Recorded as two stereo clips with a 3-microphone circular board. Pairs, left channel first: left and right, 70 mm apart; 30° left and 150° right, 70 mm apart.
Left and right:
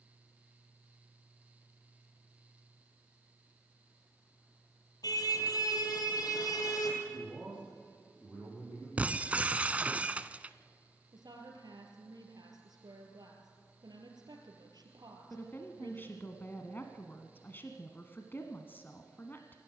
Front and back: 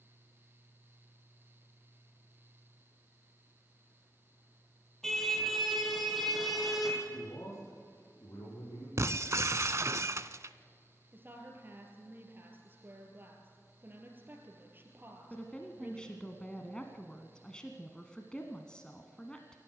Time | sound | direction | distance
5.0 | a car horn | 115° left | 2.5 m
7.0 | a man speaking | 15° right | 6.5 m
9.0 | breaking glass | 150° right | 0.6 m
11.1 | a woman speaking | 90° right | 4 m
15.3 | a woman speaking | 95° left | 1.2 m